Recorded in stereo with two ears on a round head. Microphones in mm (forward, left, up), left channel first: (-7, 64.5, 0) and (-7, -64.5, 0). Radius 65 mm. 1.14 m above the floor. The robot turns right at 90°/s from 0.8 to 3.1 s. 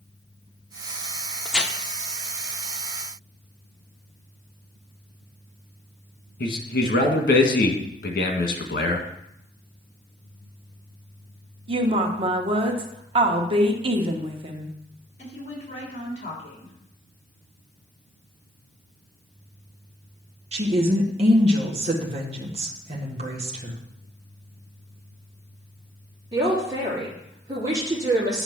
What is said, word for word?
He's, he's rather busy, began Mister Blair. You mark my words, I'll be even with him. And he went right on talking. She is an angel, said the Vengeance, and embraced her. The old fairy, who wished to do him a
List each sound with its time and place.
1.4 s tearing paper: centre (ahead or behind), 0.6 m; by 1.7 s 15° left (ahead or behind), 0.6 m
6.4 s a man speaking: 70° left (ahead or behind), 1.5 m
11.7 s a woman speaking: 40° right (ahead or behind), 1.1 m
15.2 s a woman speaking: 45° left (ahead or behind), 3 m
20.5 s a woman speaking: 45° right (ahead or behind), 1.6 m
26.3 s a man speaking: 25° right (ahead or behind), 3 m